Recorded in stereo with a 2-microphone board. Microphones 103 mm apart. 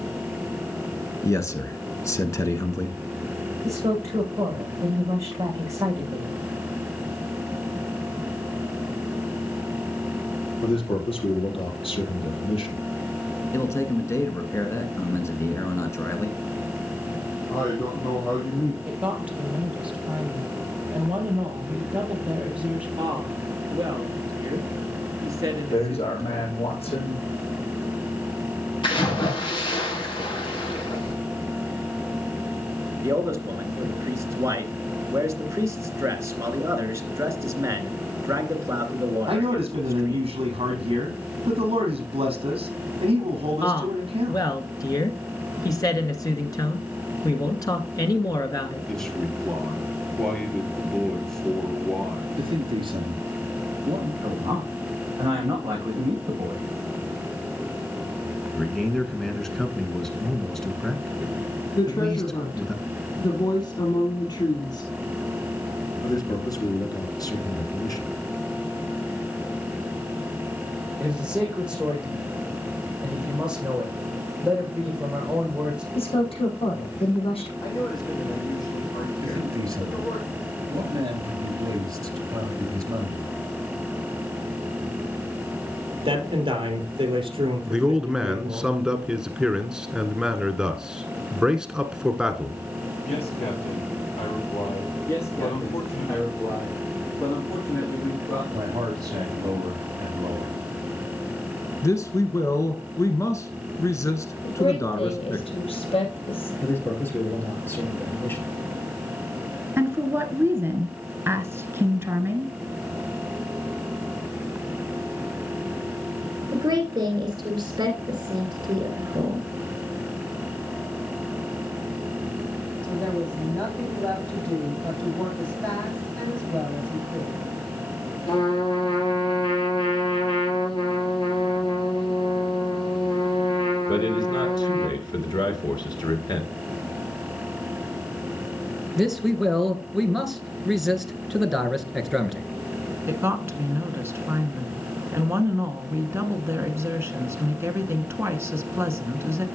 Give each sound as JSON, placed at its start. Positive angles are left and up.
{"t": 1.2, "sound": "a man speaking", "side_deg": 30, "distance_m": 1.2}
{"t": 3.6, "sound": "a woman speaking", "side_deg": -30, "distance_m": 7.5}
{"t": 10.6, "sound": "a man speaking", "side_deg": 60, "distance_m": 3.0}
{"t": 13.5, "sound": "a man speaking", "side_deg": 30, "distance_m": 1.4}
{"t": 17.5, "sound": "a man speaking", "side_deg": 25, "distance_m": 3.0}
{"t": 18.9, "sound": "a woman speaking", "side_deg": -15, "distance_m": 4.0}
{"t": 23.0, "sound": "a woman speaking", "side_deg": -35, "distance_m": 2.5}
{"t": 25.7, "sound": "a man speaking", "side_deg": 75, "distance_m": 5.5}
{"t": 28.8, "sound": "a splash", "side_deg": 55, "distance_m": 4.5}
{"t": 33.0, "sound": "a man speaking", "side_deg": -25, "distance_m": 2.0}
{"t": 39.3, "sound": "a man speaking", "side_deg": -65, "distance_m": 4.5}
{"t": 43.6, "sound": "a woman speaking", "side_deg": 35, "distance_m": 1.5}
{"t": 48.9, "sound": "a man speaking", "side_deg": 5, "distance_m": 2.5}
{"t": 52.4, "sound": "a man speaking", "side_deg": -45, "distance_m": 2.0}
{"t": 54.2, "sound": "a man speaking", "side_deg": -30, "distance_m": 7.0}
{"t": 58.5, "sound": "a man speaking", "side_deg": 5, "distance_m": 1.3}
{"t": 61.8, "sound": "a woman speaking", "side_deg": 45, "distance_m": 3.5}
{"t": 66.0, "sound": "a man speaking", "side_deg": 40, "distance_m": 2.0}
{"t": 71.0, "sound": "a man speaking", "side_deg": -10, "distance_m": 6.0}
{"t": 76.0, "sound": "a woman speaking", "side_deg": 65, "distance_m": 5.0}
{"t": 77.6, "sound": "a man speaking", "side_deg": 40, "distance_m": 4.5}
{"t": 79.2, "sound": "a man speaking", "side_deg": -35, "distance_m": 3.0}
{"t": 86.0, "sound": "a man speaking", "side_deg": -50, "distance_m": 3.0}
{"t": 87.7, "sound": "a man speaking", "side_deg": -5, "distance_m": 1.2}
{"t": 93.0, "sound": "a man speaking", "side_deg": 75, "distance_m": 7.0}
{"t": 95.0, "sound": "a man speaking", "side_deg": 25, "distance_m": 4.5}
{"t": 98.5, "sound": "a man speaking", "side_deg": -40, "distance_m": 6.0}
{"t": 101.8, "sound": "a man speaking", "side_deg": 30, "distance_m": 1.2}
{"t": 104.4, "sound": "a woman speaking", "side_deg": 65, "distance_m": 3.5}
{"t": 106.6, "sound": "a man speaking", "side_deg": 20, "distance_m": 3.0}
{"t": 109.8, "sound": "a woman speaking", "side_deg": -20, "distance_m": 1.3}
{"t": 116.5, "sound": "a woman speaking", "side_deg": -40, "distance_m": 1.8}
{"t": 122.8, "sound": "a woman speaking", "side_deg": 10, "distance_m": 5.0}
{"t": 128.3, "sound": "a trumpet", "side_deg": 55, "distance_m": 2.5}
{"t": 133.9, "sound": "a man speaking", "side_deg": 45, "distance_m": 2.5}
{"t": 139.0, "sound": "a man speaking", "side_deg": 0, "distance_m": 1.5}
{"t": 143.1, "sound": "a woman speaking", "side_deg": -25, "distance_m": 1.2}